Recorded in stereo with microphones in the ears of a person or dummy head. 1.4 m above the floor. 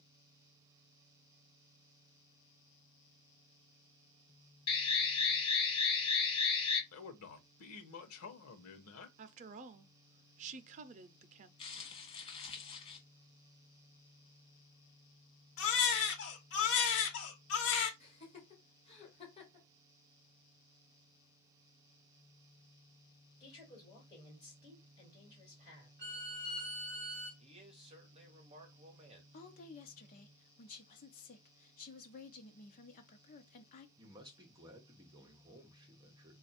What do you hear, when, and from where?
4.7 s an alarm: 30° left (ahead or behind), 1.0 m
6.9 s a man speaking: 80° left, 0.9 m
9.2 s a woman speaking: 40° right (ahead or behind), 0.5 m
11.6 s crumpling: 30° left (ahead or behind), 0.9 m
15.6 s a baby crying: 60° left (ahead or behind), 1.0 m
18.0 s laughter: 35° left (ahead or behind), 1.5 m
23.4 s a woman speaking: 10° left (ahead or behind), 2.5 m
26.0 s a violin: 15° right (ahead or behind), 1.2 m
27.4 s a man speaking: 35° right (ahead or behind), 1.1 m
29.3 s a woman speaking: 45° left (ahead or behind), 0.9 m
34.0 s a man speaking: 20° right (ahead or behind), 1.1 m